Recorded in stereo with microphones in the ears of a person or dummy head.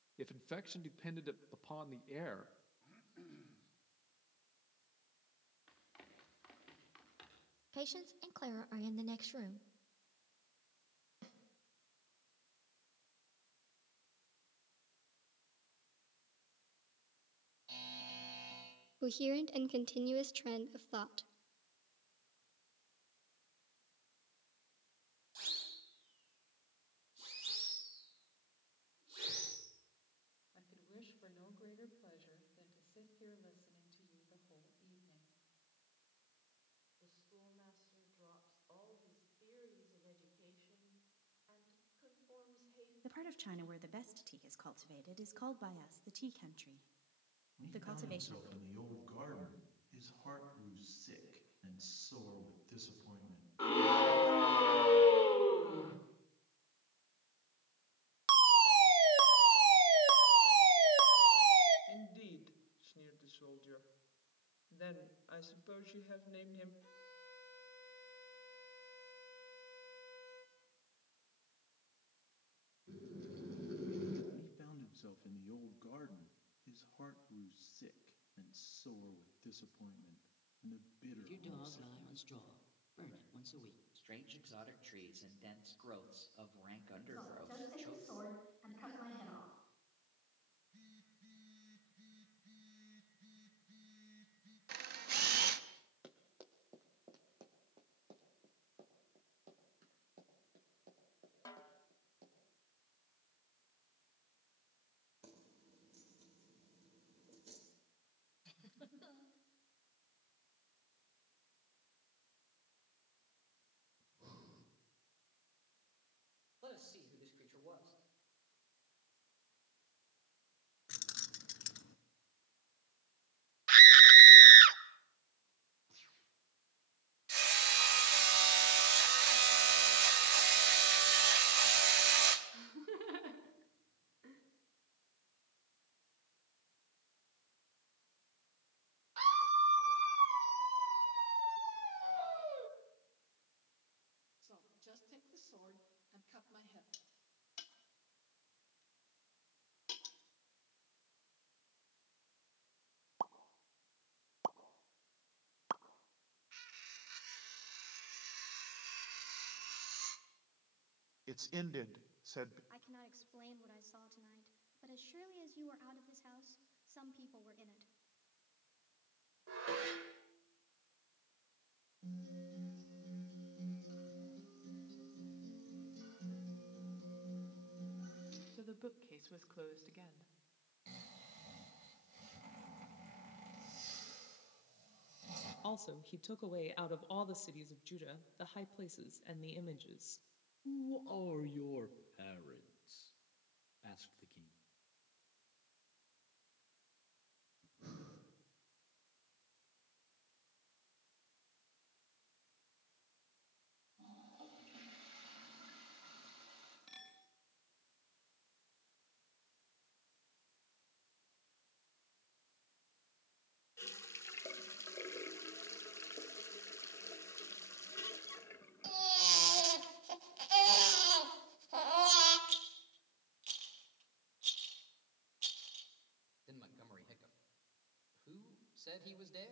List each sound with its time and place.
0.2 s a man speaking: centre (ahead or behind), 0.7 m
2.8 s throat clearing: centre (ahead or behind), 2.5 m
5.7 s running footsteps: centre (ahead or behind), 7 m
7.7 s a woman speaking: 25° right (ahead or behind), 1.2 m
11.2 s a snare drum: 65° right (ahead or behind), 2 m
17.7 s a buzzer: 25° right (ahead or behind), 5 m
19.0 s a woman speaking: 35° right (ahead or behind), 0.6 m
25.4 s a siren: 45° right (ahead or behind), 6 m; by 29.6 s 30° right (ahead or behind), 10.5 m
30.5 s a woman speaking: 30° left (ahead or behind), 3 m
37.0 s a woman speaking: 20° right (ahead or behind), 5.5 m
43.0 s a woman speaking: 50° right (ahead or behind), 1.3 m
47.6 s a man speaking: 65° right (ahead or behind), 7 m
53.6 s a scream: 15° left (ahead or behind), 4 m
58.3 s a fire alarm: 25° right (ahead or behind), 1.4 m
61.9 s a woman speaking: 80° left, 1.7 m
66.8 s a violin: 20° left (ahead or behind), 3.5 m
72.9 s boiling: 75° right (ahead or behind), 9 m
74.3 s a man speaking: 65° left (ahead or behind), 1.4 m
81.2 s a man speaking: 35° left (ahead or behind), 3.5 m
84.0 s a man speaking: 30° right (ahead or behind), 3 m
87.1 s a woman speaking: centre (ahead or behind), 10 m
90.5 s a phone buzzing: 60° right (ahead or behind), 9 m
94.7 s a camera shutter: 55° right (ahead or behind), 1.1 m
96.0 s running footsteps: 10° right (ahead or behind), 2.5 m; by 102.3 s 65° right (ahead or behind), 6 m
101.5 s a snare drum: 20° left (ahead or behind), 1.1 m
105.2 s keys jangling: 30° right (ahead or behind), 3.5 m
108.5 s a giggle: centre (ahead or behind), 4.5 m
114.0 s breathing: 30° right (ahead or behind), 4.5 m
116.6 s a man speaking: 30° right (ahead or behind), 5 m
120.9 s keys jangling: 80° left, 0.8 m
123.7 s a scream: 40° right (ahead or behind), 0.7 m
125.9 s a gunshot: 35° right (ahead or behind), 3 m
127.3 s hammering: 55° right (ahead or behind), 1.5 m
132.5 s laughter: 65° right (ahead or behind), 3.5 m
139.2 s a scream: 45° right (ahead or behind), 3.5 m
144.4 s a woman speaking: 45° right (ahead or behind), 3 m
146.9 s a crack: 45° left (ahead or behind), 1.6 m
153.2 s a pop: 60° right (ahead or behind), 0.6 m
156.5 s cutlery clinking: 60° right (ahead or behind), 1.1 m
161.3 s a man speaking: 20° right (ahead or behind), 0.7 m
162.7 s a woman speaking: 20° right (ahead or behind), 2.5 m
169.5 s dishes clattering: 85° right, 3 m
172.0 s a guitar: 55° right (ahead or behind), 10 m
178.5 s a woman speaking: 5° right (ahead or behind), 1.8 m
180.9 s snoring: 50° right (ahead or behind), 4 m
185.6 s a woman speaking: 40° left (ahead or behind), 0.8 m
190.7 s a man speaking: 50° left (ahead or behind), 0.8 m
197.6 s breathing: 70° right (ahead or behind), 5.5 m
204.0 s a toilet flushing: 25° right (ahead or behind), 6 m
206.9 s a clink: 5° left (ahead or behind), 4.5 m
213.8 s a running tap: 15° left (ahead or behind), 0.6 m
218.8 s a baby crying: 55° right (ahead or behind), 2 m
222.5 s a rattle: 40° right (ahead or behind), 2 m
226.5 s a man speaking: 30° right (ahead or behind), 3.5 m